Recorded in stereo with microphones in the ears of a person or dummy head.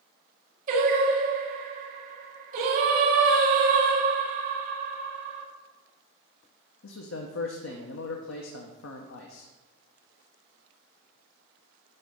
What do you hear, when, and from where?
0.7 s singing: 50° right (ahead or behind), 2.5 m
6.8 s a man speaking: 80° left, 0.9 m